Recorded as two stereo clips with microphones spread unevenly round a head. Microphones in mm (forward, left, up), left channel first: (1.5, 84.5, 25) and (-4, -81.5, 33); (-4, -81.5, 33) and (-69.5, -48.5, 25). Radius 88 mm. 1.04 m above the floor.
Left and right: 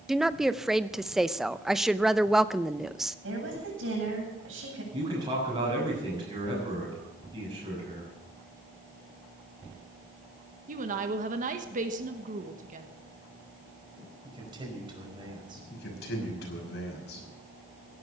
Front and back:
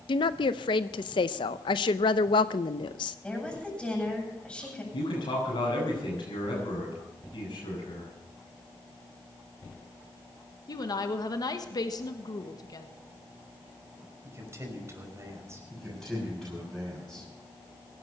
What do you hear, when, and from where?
0.1 s a woman speaking: 5° right, 0.6 m
3.2 s a woman speaking: 100° right, 8.5 m
4.9 s a man speaking: 25° right, 6.5 m
10.7 s a woman speaking: 55° right, 1.4 m
14.2 s a man speaking: 155° right, 5.5 m
15.7 s a man speaking: 60° left, 5.5 m